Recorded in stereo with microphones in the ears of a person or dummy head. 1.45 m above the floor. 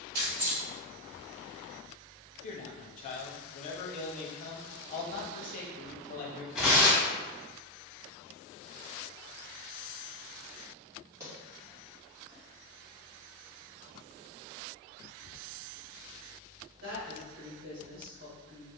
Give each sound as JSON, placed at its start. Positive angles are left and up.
{"t": 0.1, "sound": "keys jangling", "side_deg": -50, "distance_m": 1.9}
{"t": 2.4, "sound": "a man speaking", "side_deg": 45, "distance_m": 0.6}
{"t": 6.5, "sound": "tearing paper", "side_deg": 0, "distance_m": 1.0}
{"t": 11.2, "sound": "a splash", "side_deg": -15, "distance_m": 1.4}
{"t": 16.8, "sound": "a woman speaking", "side_deg": -80, "distance_m": 1.5}